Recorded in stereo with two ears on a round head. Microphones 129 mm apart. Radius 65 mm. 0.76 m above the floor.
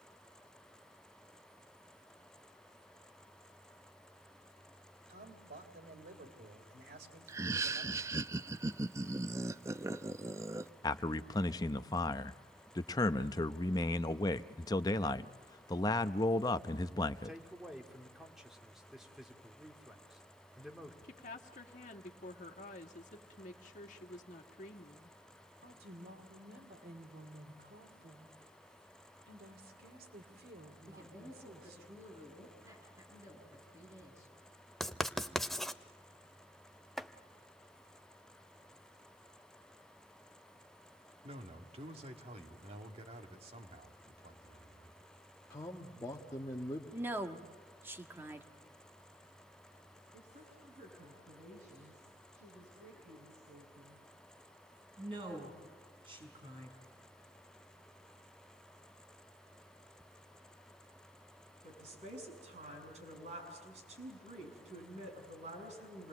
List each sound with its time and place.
5.1 s a man speaking: 75° right (ahead or behind), 3 m
7.3 s laughter: 20° right (ahead or behind), 0.5 m
10.8 s a man speaking: 25° left (ahead or behind), 0.6 m
17.2 s a man speaking: 5° right (ahead or behind), 2.5 m
21.0 s a woman speaking: 55° left (ahead or behind), 1.7 m
25.6 s a woman speaking: 70° right (ahead or behind), 3 m
30.9 s a woman speaking: 20° right (ahead or behind), 7.5 m
34.8 s writing: centre (ahead or behind), 0.6 m
37.0 s chopping: centre (ahead or behind), 0.7 m
41.2 s a man speaking: 40° right (ahead or behind), 1.9 m
45.5 s a man speaking: 25° left (ahead or behind), 1.3 m
46.9 s a woman speaking: 15° right (ahead or behind), 1.6 m
50.1 s a woman speaking: 55° right (ahead or behind), 6 m
55.0 s a woman speaking: 35° right (ahead or behind), 6.5 m
61.6 s a woman speaking: 50° right (ahead or behind), 6.5 m